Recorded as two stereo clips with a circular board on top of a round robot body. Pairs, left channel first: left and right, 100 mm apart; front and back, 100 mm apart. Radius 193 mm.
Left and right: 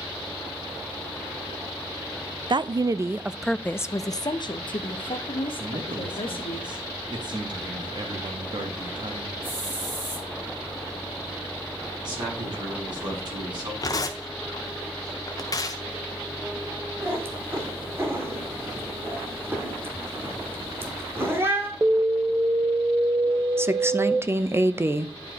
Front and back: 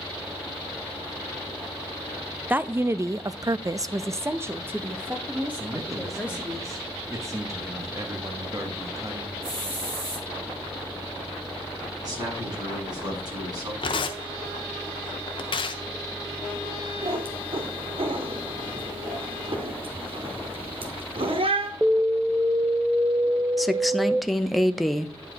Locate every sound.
2.5 s a woman speaking: 110° right, 0.7 m; by 6.6 s 105° left, 1.8 m
5.6 s a man speaking: 125° right, 1.4 m
9.4 s a hiss: 155° right, 6 m
12.0 s a man speaking: 130° right, 6 m
13.8 s tearing paper: 35° left, 0.7 m
17.0 s a cat meowing: 155° right, 1.6 m
21.8 s an alarm: 130° right, 0.6 m
23.6 s a woman speaking: 90° right, 1.0 m